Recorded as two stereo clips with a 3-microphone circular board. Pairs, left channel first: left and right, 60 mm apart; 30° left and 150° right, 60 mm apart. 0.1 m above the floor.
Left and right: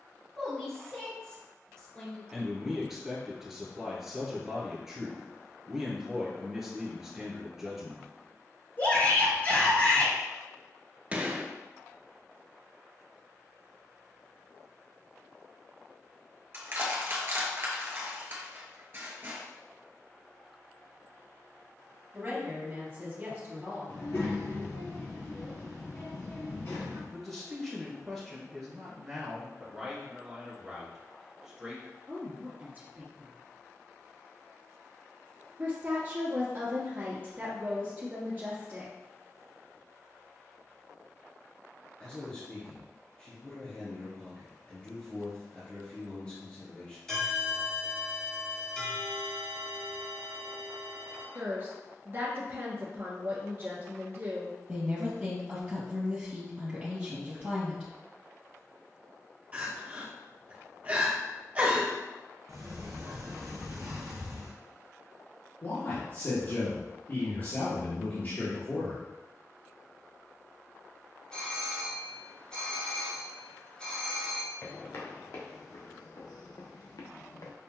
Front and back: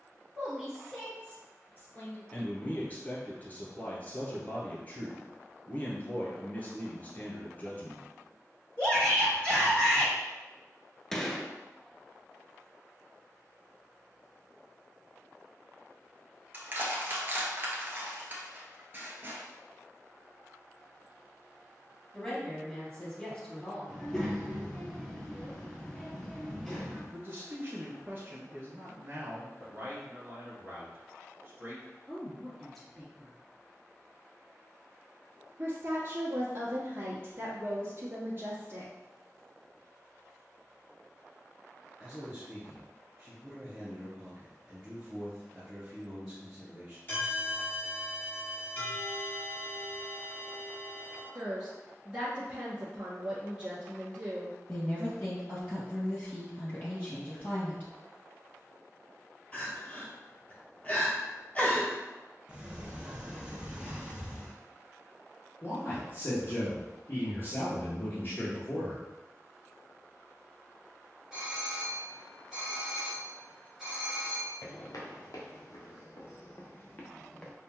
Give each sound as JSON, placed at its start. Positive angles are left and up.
{"t": 0.3, "sound": "a woman speaking", "azimuth_deg": 155, "distance_m": 1.7}
{"t": 2.3, "sound": "a man speaking", "azimuth_deg": -15, "distance_m": 1.3}
{"t": 8.8, "sound": "a shout", "azimuth_deg": 90, "distance_m": 2.0}
{"t": 11.1, "sound": "a gunshot", "azimuth_deg": -50, "distance_m": 0.5}
{"t": 16.5, "sound": "crushing", "azimuth_deg": -120, "distance_m": 1.0}
{"t": 22.1, "sound": "a woman speaking", "azimuth_deg": -45, "distance_m": 1.9}
{"t": 23.9, "sound": "a child speaking", "azimuth_deg": 110, "distance_m": 1.6}
{"t": 27.1, "sound": "a man speaking", "azimuth_deg": 180, "distance_m": 1.5}
{"t": 29.6, "sound": "a man speaking", "azimuth_deg": -160, "distance_m": 1.5}
{"t": 32.1, "sound": "a woman speaking", "azimuth_deg": -55, "distance_m": 1.4}
{"t": 35.6, "sound": "a woman speaking", "azimuth_deg": -135, "distance_m": 1.4}
{"t": 42.0, "sound": "a man speaking", "azimuth_deg": 140, "distance_m": 1.4}
{"t": 47.1, "sound": "a bell", "azimuth_deg": 15, "distance_m": 1.9}
{"t": 51.4, "sound": "a woman speaking", "azimuth_deg": -90, "distance_m": 1.3}
{"t": 54.7, "sound": "a woman speaking", "azimuth_deg": -25, "distance_m": 1.6}
{"t": 59.5, "sound": "crying", "azimuth_deg": -30, "distance_m": 1.1}
{"t": 62.5, "sound": "a sliding door", "azimuth_deg": -80, "distance_m": 0.9}
{"t": 65.6, "sound": "a man speaking", "azimuth_deg": 60, "distance_m": 1.9}
{"t": 71.3, "sound": "a doorbell", "azimuth_deg": 140, "distance_m": 1.7}
{"t": 74.6, "sound": "footsteps", "azimuth_deg": 45, "distance_m": 1.7}